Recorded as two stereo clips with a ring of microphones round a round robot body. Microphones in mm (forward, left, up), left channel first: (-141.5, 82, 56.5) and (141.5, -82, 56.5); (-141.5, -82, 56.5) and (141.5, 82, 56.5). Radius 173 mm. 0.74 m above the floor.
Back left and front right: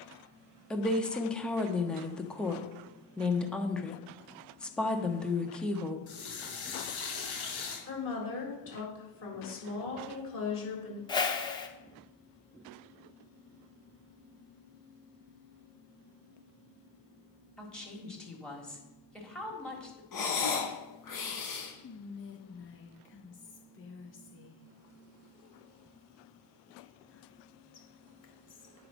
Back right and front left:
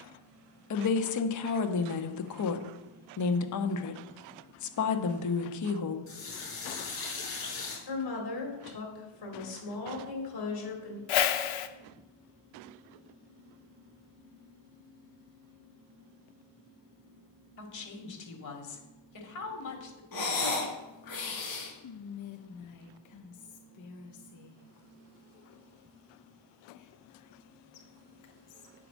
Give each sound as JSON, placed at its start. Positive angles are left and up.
{"t": 0.7, "sound": "a woman speaking", "azimuth_deg": -125, "distance_m": 0.9}
{"t": 6.1, "sound": "a running tap", "azimuth_deg": 160, "distance_m": 3.5}
{"t": 7.9, "sound": "a woman speaking", "azimuth_deg": -160, "distance_m": 3.5}
{"t": 11.1, "sound": "a whoosh", "azimuth_deg": -130, "distance_m": 0.7}
{"t": 17.6, "sound": "a woman speaking", "azimuth_deg": -120, "distance_m": 1.9}
{"t": 20.1, "sound": "breathing", "azimuth_deg": -175, "distance_m": 3.5}
{"t": 21.8, "sound": "whispering", "azimuth_deg": -165, "distance_m": 0.7}